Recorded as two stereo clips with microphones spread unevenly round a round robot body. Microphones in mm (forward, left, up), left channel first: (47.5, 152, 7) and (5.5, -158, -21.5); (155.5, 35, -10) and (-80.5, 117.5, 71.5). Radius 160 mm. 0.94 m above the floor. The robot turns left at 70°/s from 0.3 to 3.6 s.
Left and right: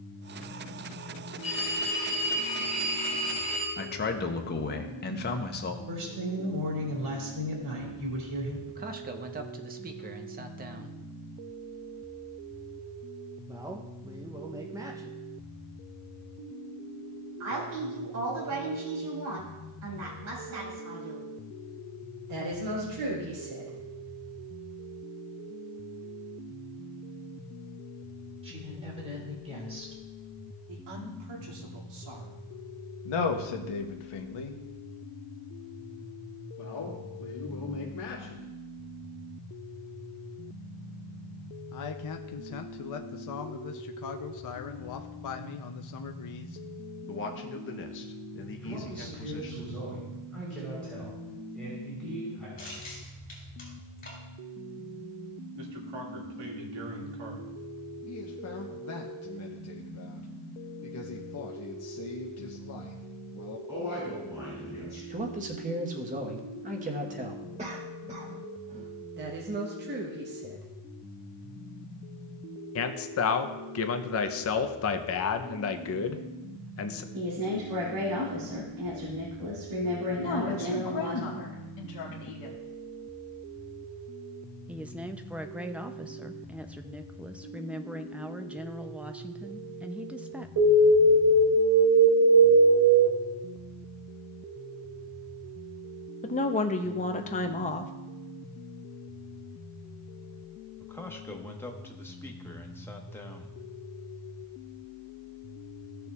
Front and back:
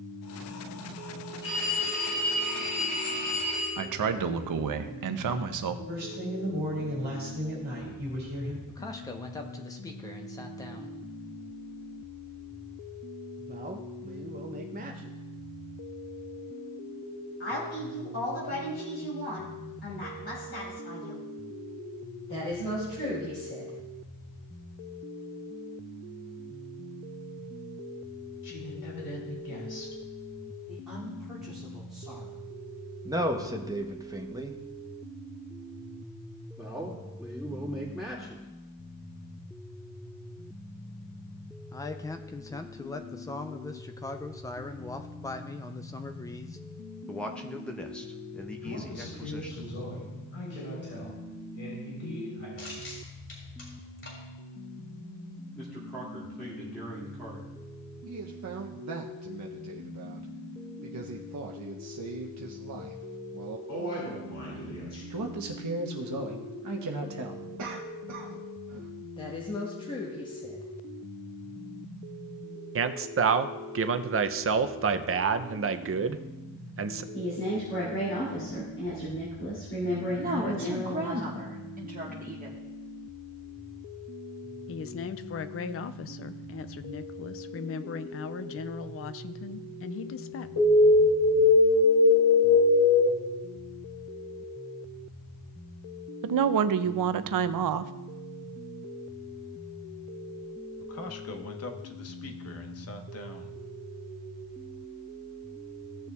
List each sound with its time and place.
1.4 s a phone ringing: 80° left, 4 m; by 3.7 s 70° right, 4 m
3.8 s a man speaking: 145° left, 0.8 m
5.9 s a woman speaking: 135° right, 3 m
8.7 s a man speaking: 60° right, 0.8 m
13.5 s a man speaking: 140° right, 0.6 m
17.4 s a woman speaking: 55° right, 5 m
22.3 s a woman speaking: 75° right, 3.5 m
28.4 s a woman speaking: 25° right, 4 m
30.7 s a woman speaking: 105° right, 2.5 m
33.0 s a man speaking: 75° left, 0.9 m
36.6 s a man speaking: 70° left, 2 m
41.7 s a man speaking: 50° left, 0.6 m
47.1 s a man speaking: 40° left, 0.7 m
48.6 s a man speaking: 5° right, 3.5 m
52.6 s crushing: 15° left, 3.5 m
55.6 s a man speaking: 105° right, 2 m
58.1 s a man speaking: 130° left, 0.7 m
63.7 s a man speaking: 20° right, 4.5 m
65.1 s a man speaking: 160° right, 1.1 m
67.6 s a cough: 160° right, 0.8 m
69.2 s a woman speaking: 60° right, 0.9 m
72.8 s a man speaking: 115° left, 0.6 m
77.1 s a woman speaking: 65° right, 2 m
80.2 s a woman speaking: 95° left, 1.3 m
84.7 s a woman speaking: 15° right, 0.5 m
90.6 s an alarm: 65° right, 2.5 m
96.2 s a woman speaking: 155° left, 0.5 m
100.8 s a man speaking: 5° right, 1.2 m